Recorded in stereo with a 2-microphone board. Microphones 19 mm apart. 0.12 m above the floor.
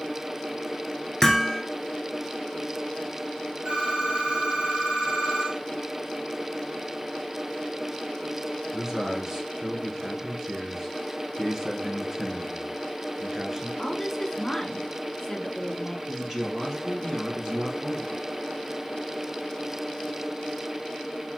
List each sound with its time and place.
1.2 s hammering: 25° left (ahead or behind), 1.4 m
3.6 s a phone ringing: 55° right (ahead or behind), 1.9 m
8.7 s a man speaking: 25° right (ahead or behind), 1.6 m
13.8 s a woman speaking: 20° left (ahead or behind), 1.5 m
16.1 s a man speaking: 20° right (ahead or behind), 1.6 m